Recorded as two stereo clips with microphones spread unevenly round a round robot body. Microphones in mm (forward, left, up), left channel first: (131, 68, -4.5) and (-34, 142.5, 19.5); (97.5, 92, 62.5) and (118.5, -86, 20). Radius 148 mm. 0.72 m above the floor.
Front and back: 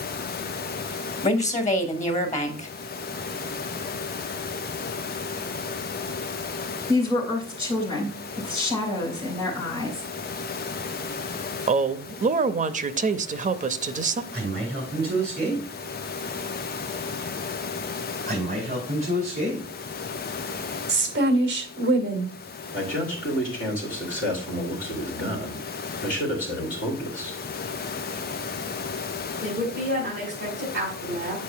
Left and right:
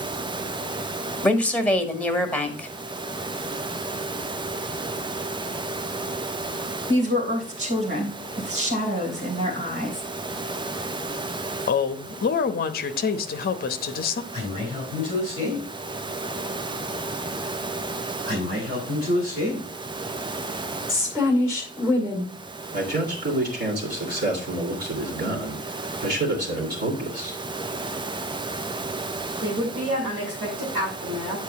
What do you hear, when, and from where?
1.2 s a woman speaking: 5° left, 1.8 m
6.9 s a woman speaking: 105° right, 3 m
11.7 s a woman speaking: 120° left, 0.7 m
14.3 s a man speaking: 145° right, 5 m
18.3 s a man speaking: 135° right, 2.5 m
20.9 s a woman speaking: 165° right, 2.5 m
22.7 s a man speaking: 75° right, 3 m
29.4 s a woman speaking: 150° right, 3.5 m